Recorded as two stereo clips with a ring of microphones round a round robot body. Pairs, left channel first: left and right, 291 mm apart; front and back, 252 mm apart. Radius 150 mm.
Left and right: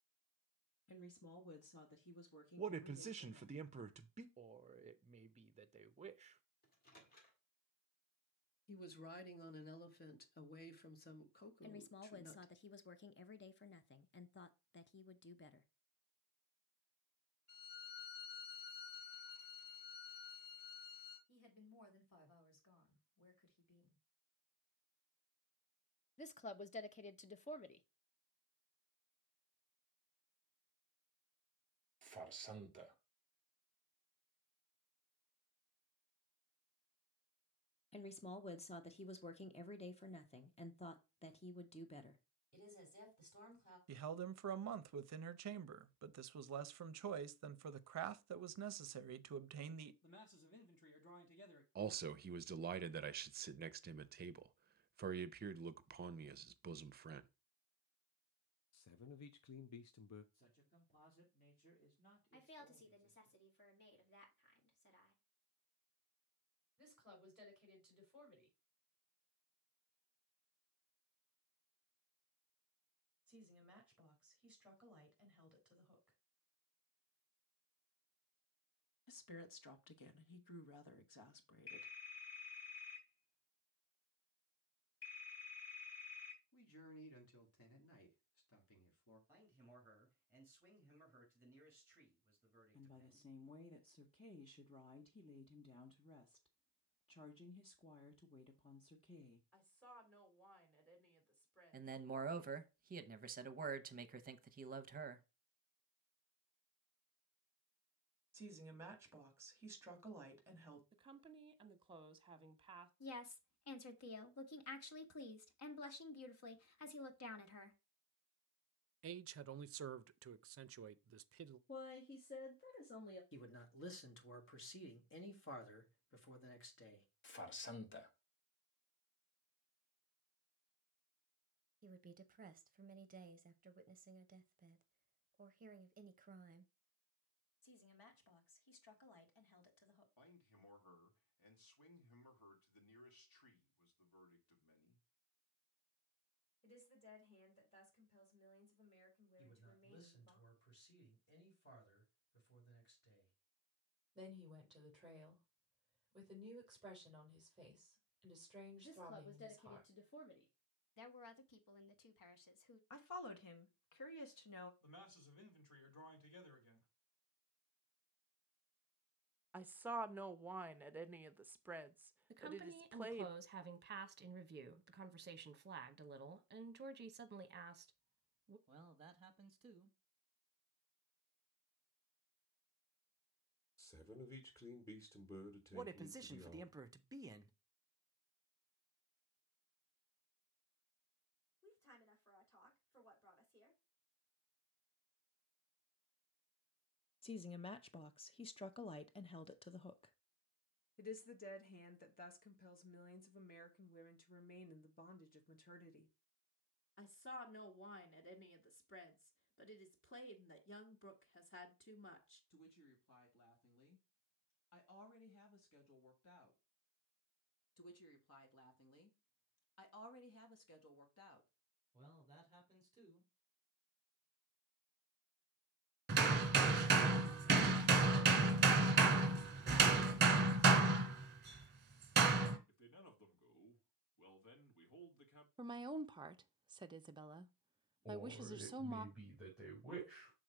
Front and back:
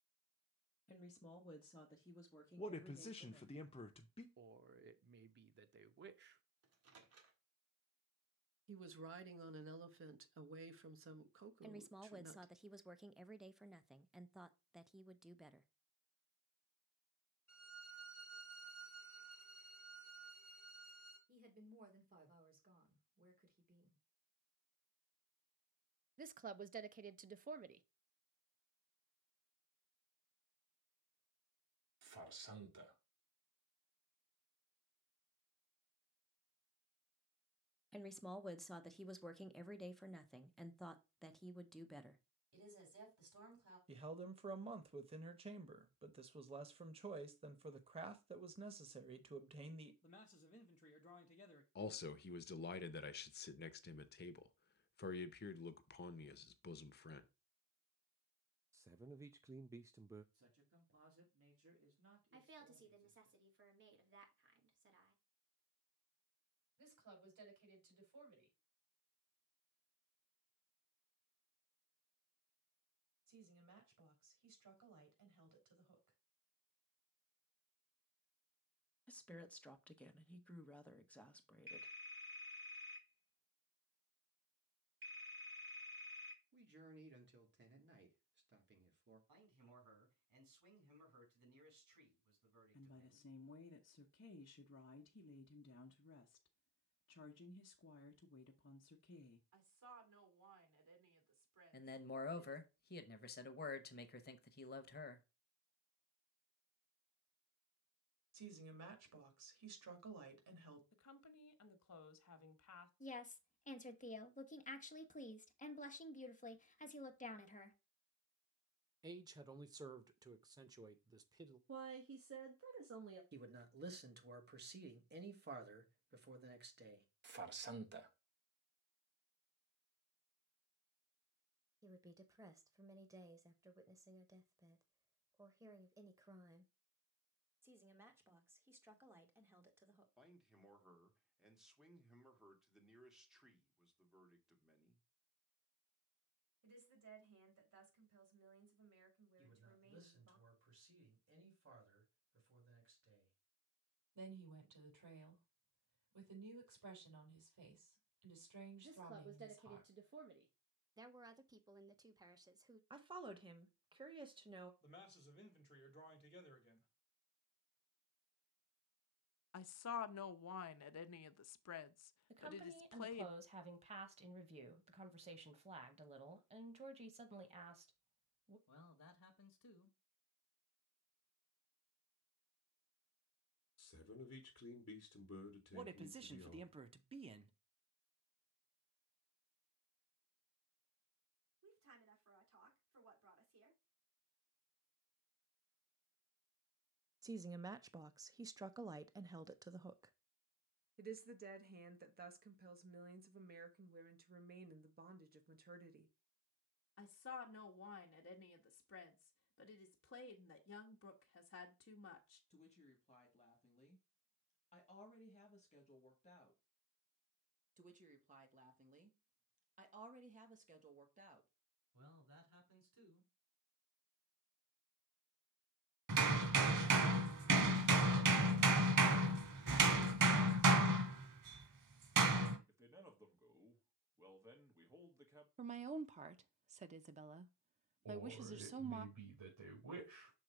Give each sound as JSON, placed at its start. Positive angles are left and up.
{"t": 0.9, "sound": "a woman speaking", "azimuth_deg": 55, "distance_m": 1.0}
{"t": 2.6, "sound": "a man speaking", "azimuth_deg": -45, "distance_m": 0.6}
{"t": 4.4, "sound": "a man speaking", "azimuth_deg": -150, "distance_m": 0.7}
{"t": 6.6, "sound": "a microwave", "azimuth_deg": 150, "distance_m": 1.7}
{"t": 8.7, "sound": "a woman speaking", "azimuth_deg": 145, "distance_m": 1.1}
{"t": 11.6, "sound": "a woman speaking", "azimuth_deg": 95, "distance_m": 0.7}
{"t": 17.5, "sound": "a violin", "azimuth_deg": 80, "distance_m": 3.0}
{"t": 21.3, "sound": "a woman speaking", "azimuth_deg": 125, "distance_m": 2.5}
{"t": 26.2, "sound": "a woman speaking", "azimuth_deg": 145, "distance_m": 0.6}
{"t": 32.0, "sound": "a man speaking", "azimuth_deg": -155, "distance_m": 2.0}
{"t": 37.9, "sound": "a woman speaking", "azimuth_deg": 85, "distance_m": 0.8}
{"t": 42.5, "sound": "a woman speaking", "azimuth_deg": 160, "distance_m": 5.5}
{"t": 43.9, "sound": "a man speaking", "azimuth_deg": -115, "distance_m": 0.6}
{"t": 50.0, "sound": "a man speaking", "azimuth_deg": 55, "distance_m": 1.2}
{"t": 51.8, "sound": "a man speaking", "azimuth_deg": -40, "distance_m": 0.6}
{"t": 58.7, "sound": "a man speaking", "azimuth_deg": 105, "distance_m": 0.5}
{"t": 60.3, "sound": "a man speaking", "azimuth_deg": 150, "distance_m": 2.5}
{"t": 62.3, "sound": "a woman speaking", "azimuth_deg": 140, "distance_m": 2.5}
{"t": 66.8, "sound": "a woman speaking", "azimuth_deg": -175, "distance_m": 5.0}
{"t": 73.3, "sound": "a woman speaking", "azimuth_deg": -175, "distance_m": 3.5}
{"t": 79.1, "sound": "a woman speaking", "azimuth_deg": 85, "distance_m": 1.3}
{"t": 81.7, "sound": "a phone ringing", "azimuth_deg": 140, "distance_m": 3.0}
{"t": 86.5, "sound": "a man speaking", "azimuth_deg": 135, "distance_m": 1.8}
{"t": 89.3, "sound": "a man speaking", "azimuth_deg": -170, "distance_m": 4.5}
{"t": 92.7, "sound": "a woman speaking", "azimuth_deg": 25, "distance_m": 1.0}
{"t": 99.5, "sound": "a woman speaking", "azimuth_deg": 175, "distance_m": 2.5}
{"t": 101.7, "sound": "a man speaking", "azimuth_deg": -40, "distance_m": 0.8}
{"t": 108.3, "sound": "a woman speaking", "azimuth_deg": -170, "distance_m": 2.0}
{"t": 110.9, "sound": "a woman speaking", "azimuth_deg": -15, "distance_m": 1.0}
{"t": 113.0, "sound": "a woman speaking", "azimuth_deg": 60, "distance_m": 1.2}
{"t": 119.0, "sound": "a man speaking", "azimuth_deg": -110, "distance_m": 0.5}
{"t": 121.7, "sound": "a woman speaking", "azimuth_deg": 150, "distance_m": 1.1}
{"t": 123.3, "sound": "a man speaking", "azimuth_deg": 135, "distance_m": 1.7}
{"t": 127.2, "sound": "a man speaking", "azimuth_deg": 140, "distance_m": 1.2}
{"t": 131.8, "sound": "a woman speaking", "azimuth_deg": -115, "distance_m": 0.9}
{"t": 137.6, "sound": "a woman speaking", "azimuth_deg": 100, "distance_m": 1.9}
{"t": 140.2, "sound": "a man speaking", "azimuth_deg": 90, "distance_m": 2.0}
{"t": 146.6, "sound": "a woman speaking", "azimuth_deg": 160, "distance_m": 4.0}
{"t": 149.4, "sound": "a man speaking", "azimuth_deg": 145, "distance_m": 4.0}
{"t": 154.2, "sound": "a woman speaking", "azimuth_deg": -165, "distance_m": 5.0}
{"t": 158.8, "sound": "a woman speaking", "azimuth_deg": 140, "distance_m": 1.1}
{"t": 161.0, "sound": "a woman speaking", "azimuth_deg": 105, "distance_m": 1.1}
{"t": 162.9, "sound": "a woman speaking", "azimuth_deg": 110, "distance_m": 1.5}
{"t": 164.8, "sound": "a man speaking", "azimuth_deg": 70, "distance_m": 1.8}
{"t": 169.5, "sound": "a woman speaking", "azimuth_deg": -5, "distance_m": 0.6}
{"t": 172.3, "sound": "a woman speaking", "azimuth_deg": -125, "distance_m": 1.0}
{"t": 178.7, "sound": "a man speaking", "azimuth_deg": -20, "distance_m": 0.9}
{"t": 183.8, "sound": "a man speaking", "azimuth_deg": 15, "distance_m": 1.2}
{"t": 185.7, "sound": "a man speaking", "azimuth_deg": -150, "distance_m": 0.6}
{"t": 191.6, "sound": "a woman speaking", "azimuth_deg": 170, "distance_m": 3.0}
{"t": 197.2, "sound": "a woman speaking", "azimuth_deg": 125, "distance_m": 0.5}
{"t": 201.0, "sound": "a woman speaking", "azimuth_deg": 140, "distance_m": 1.2}
{"t": 207.0, "sound": "a woman speaking", "azimuth_deg": 40, "distance_m": 1.0}
{"t": 212.5, "sound": "a woman speaking", "azimuth_deg": 60, "distance_m": 1.9}
{"t": 217.8, "sound": "a woman speaking", "azimuth_deg": 125, "distance_m": 1.8}
{"t": 221.9, "sound": "a man speaking", "azimuth_deg": -170, "distance_m": 4.0}
{"t": 226.1, "sound": "hammering", "azimuth_deg": -145, "distance_m": 1.3}
{"t": 232.7, "sound": "a man speaking", "azimuth_deg": 100, "distance_m": 2.0}
{"t": 235.6, "sound": "a woman speaking", "azimuth_deg": -150, "distance_m": 0.6}
{"t": 238.1, "sound": "a man speaking", "azimuth_deg": 180, "distance_m": 3.5}